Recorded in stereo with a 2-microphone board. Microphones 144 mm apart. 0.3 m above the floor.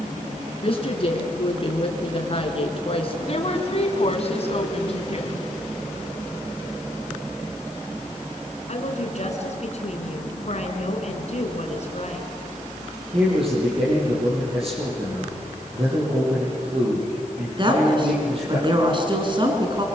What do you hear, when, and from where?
0.6 s a woman speaking: 45° left (ahead or behind), 3 m
3.3 s a woman speaking: 50° left (ahead or behind), 3 m
8.7 s a woman speaking: 55° left (ahead or behind), 4 m
13.1 s a man speaking: 45° right (ahead or behind), 7.5 m
17.6 s a woman speaking: 35° right (ahead or behind), 4 m